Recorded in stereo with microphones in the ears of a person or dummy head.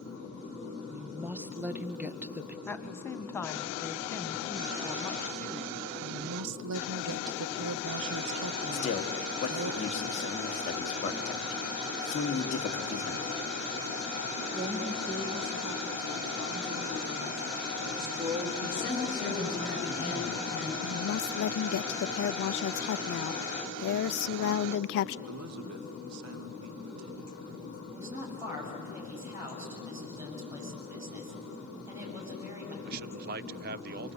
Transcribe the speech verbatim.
Must let him get to the peak. At the same time, they can are much must let him get to the National Scotland. Still, what is the use of similar studies for architecture? So many difficulties in it. Roman theories You must let him get to the Paraglashad's hut now. They're surrounded and captured. It's not far from Nicky's house to visit Zen's place of business, and it was a very... I shouldn't like to have the altar.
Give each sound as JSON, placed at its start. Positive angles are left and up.
{"t": 0.9, "sound": "a woman speaking", "side_deg": -5, "distance_m": 1.1}
{"t": 2.7, "sound": "a woman speaking", "side_deg": 10, "distance_m": 1.4}
{"t": 6.0, "sound": "a woman speaking", "side_deg": -80, "distance_m": 1.0}
{"t": 8.7, "sound": "a man speaking", "side_deg": 45, "distance_m": 2.5}
{"t": 14.5, "sound": "a woman speaking", "side_deg": -20, "distance_m": 2.5}
{"t": 18.6, "sound": "a woman speaking", "side_deg": 55, "distance_m": 9.5}
{"t": 20.8, "sound": "a woman speaking", "side_deg": 55, "distance_m": 0.6}
{"t": 25.3, "sound": "a man speaking", "side_deg": -80, "distance_m": 1.6}
{"t": 27.9, "sound": "a woman speaking", "side_deg": -10, "distance_m": 8.0}
{"t": 32.9, "sound": "a man speaking", "side_deg": -50, "distance_m": 0.7}